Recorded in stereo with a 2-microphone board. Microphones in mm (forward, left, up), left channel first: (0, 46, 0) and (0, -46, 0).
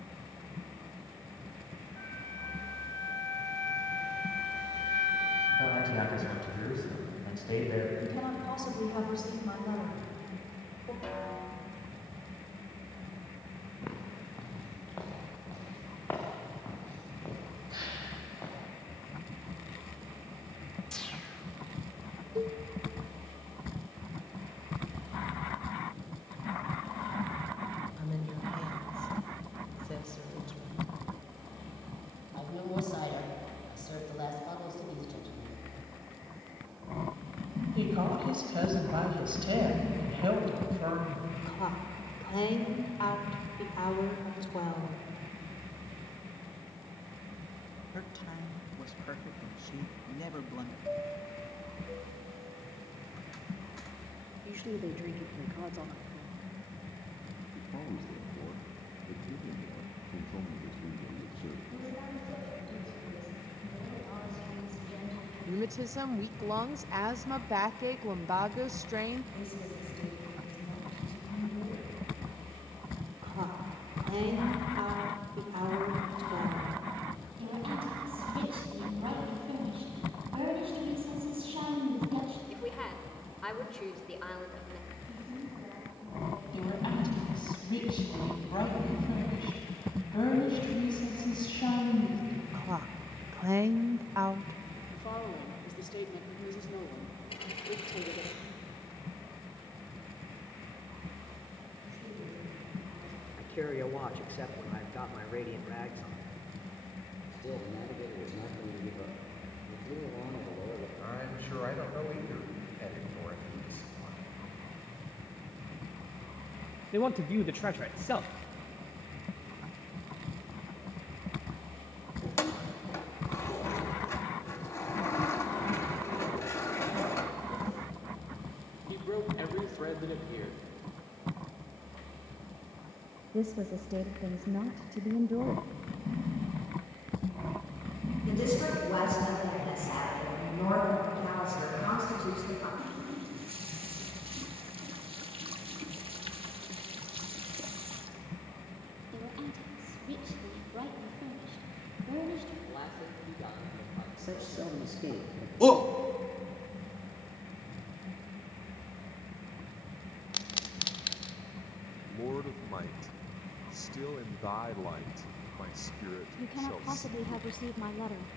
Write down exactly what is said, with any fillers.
So Antiochus went to Jerusalem and stayed there. He cannot possibly have received my letter. I'm in your hands, says Sir Richmond. I've no more cider. I served the last bottles to these gentlemen. He caught his cousin by his tail and held him firmly. Clock playing out the hour of twelve. Her time was perfect and she never blundered. Usually they drink and play cards all night long. The problems, therefore, the giving war since only this usually observed. Rheumatism, weak lungs, asthma, backache, lumbago, strain. Clock playing out the hour of twelve. They are antiques, richly and brightly furnished. Burnished recesses shining with Dutch. If we had, I would choose the island of Necker. They were antiques, richly and brightly furnished. Burnished recesses shining with clock playing out. The following is the statement of Missus Nolan, dictated at I carry a watch except when I've got my radiant rags on. Still, the navigator is not going to give up. We flew along at a lower level. I'm sure I don't know either, added Northeast. They want to view the treasure itself. He broke every thread that appeared. This was a state of things not to be endured. The district west of Dagnus Avenue and north of McAllister constitutes the front. They were antiques, richly and brightly furnished, burnished. Classic begun with like such seldom escape. Oh! Lord of might, still in thy light, my spirit you cannot shall possibly see. Have received my letter.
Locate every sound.
2.0 s a flute: 40° left (ahead or behind), 9.5 m
5.6 s a man speaking: 50° left (ahead or behind), 6.5 m
8.0 s a woman speaking: 50° left (ahead or behind), 6 m
11.0 s a snare drum: 10° left (ahead or behind), 3 m
13.8 s footsteps: 20° left (ahead or behind), 5 m; by 18.5 s 25° left (ahead or behind), 8.5 m
17.7 s a gasp: 50° right (ahead or behind), 9.5 m
20.9 s a whoosh: 5° left (ahead or behind), 2 m
22.4 s a cowbell: 50° right (ahead or behind), 2.5 m
28.0 s a woman speaking: 10° left (ahead or behind), 2.5 m
32.4 s a woman speaking: 50° left (ahead or behind), 4 m
37.8 s a woman speaking: 60° right (ahead or behind), 4.5 m
41.3 s a woman speaking: 65° left (ahead or behind), 3 m
47.9 s a man speaking: 45° left (ahead or behind), 1.1 m
50.9 s a chime: centre (ahead or behind), 1.8 m
54.5 s a woman speaking: 25° right (ahead or behind), 1.6 m
57.5 s a man speaking: 65° left (ahead or behind), 1.4 m
61.7 s a woman speaking: 5° left (ahead or behind), 8.5 m
65.5 s a woman speaking: 35° right (ahead or behind), 0.5 m
69.3 s a woman speaking: 80° left, 6 m
73.1 s a woman speaking: 85° right, 2.5 m
77.4 s a woman speaking: 80° right, 7.5 m
82.5 s a woman speaking: 5° left (ahead or behind), 3 m
85.0 s a woman speaking: 20° right (ahead or behind), 6.5 m
86.5 s a woman speaking: 55° left (ahead or behind), 7 m
92.4 s a woman speaking: 30° right (ahead or behind), 0.7 m
94.9 s a woman speaking: 55° left (ahead or behind), 2 m
97.3 s a dropped coin: 75° left (ahead or behind), 3 m
101.8 s a woman speaking: 35° right (ahead or behind), 9.5 m
103.4 s a man speaking: 20° left (ahead or behind), 2 m
107.3 s a man speaking: 35° left (ahead or behind), 2.5 m
111.0 s a man speaking: 20° left (ahead or behind), 4 m
116.9 s a man speaking: 20° left (ahead or behind), 0.6 m
122.2 s keys jangling: 30° left (ahead or behind), 1.3 m
128.9 s a man speaking: 45° left (ahead or behind), 2.5 m
133.3 s a woman speaking: 30° right (ahead or behind), 0.9 m
138.3 s a woman speaking: 55° left (ahead or behind), 9.5 m
142.8 s a running tap: 75° right (ahead or behind), 1.0 m
149.1 s a woman speaking: 70° right (ahead or behind), 2.5 m
152.7 s a man speaking: 80° left, 2.5 m
154.2 s a man speaking: 40° right (ahead or behind), 2 m
155.6 s a shout: 10° left (ahead or behind), 1.4 m
160.3 s a pop: 60° left (ahead or behind), 0.8 m
162.1 s a man speaking: 40° left (ahead or behind), 0.7 m
166.4 s a woman speaking: 60° left (ahead or behind), 0.7 m